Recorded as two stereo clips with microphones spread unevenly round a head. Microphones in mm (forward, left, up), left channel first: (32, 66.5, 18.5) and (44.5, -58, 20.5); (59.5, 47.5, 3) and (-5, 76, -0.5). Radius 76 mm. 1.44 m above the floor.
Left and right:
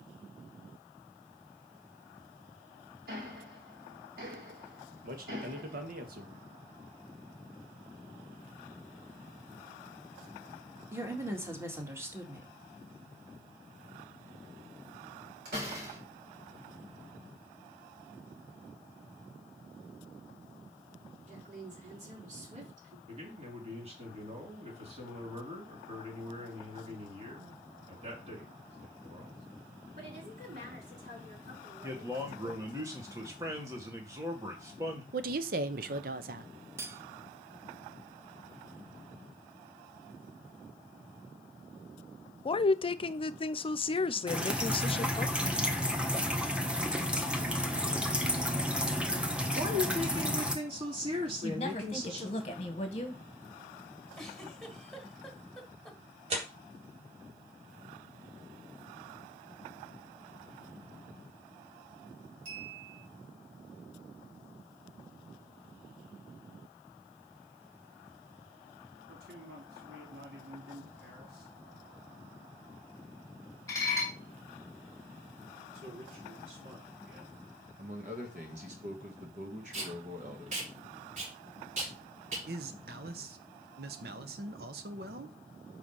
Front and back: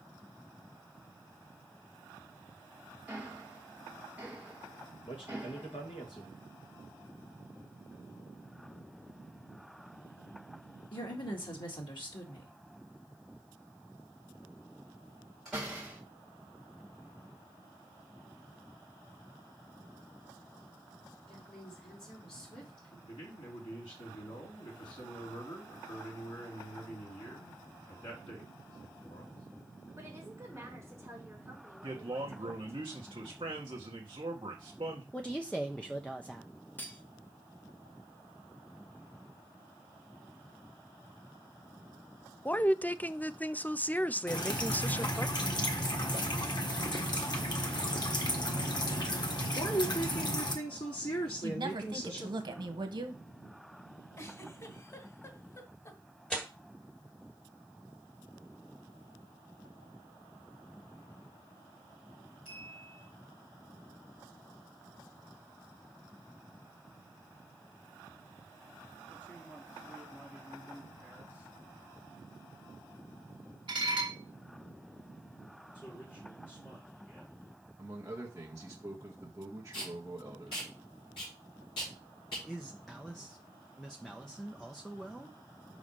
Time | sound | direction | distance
3.1 | ticking | 120° right | 2 m
5.0 | a man speaking | 75° right | 1.6 m
10.9 | a woman speaking | 15° right | 2 m
15.4 | a door slam | 110° right | 3 m
21.3 | a woman speaking | 60° right | 4 m
23.1 | a man speaking | 45° right | 3 m
30.0 | a woman speaking | 125° right | 4 m
31.8 | a man speaking | 155° right | 1.4 m
35.1 | a woman speaking | 110° right | 0.7 m
36.8 | cutlery clinking | 40° right | 0.5 m
42.5 | a woman speaking | 45° left | 0.6 m
44.3 | dripping | straight ahead | 1.5 m
49.5 | a woman speaking | 40° right | 2.5 m
51.4 | a woman speaking | 145° left | 1.4 m
54.2 | a giggle | 10° left | 2 m
56.3 | tearing paper | 95° right | 1.4 m
62.5 | a clink | 110° right | 4 m
69.1 | a man speaking | 105° right | 2.5 m
73.7 | dishes clattering | 165° left | 1.7 m
75.7 | a man speaking | 100° right | 3.5 m
77.8 | a man speaking | 135° right | 1.5 m
79.7 | tape being pulled | 60° right | 3.5 m
82.5 | a man speaking | 110° right | 0.8 m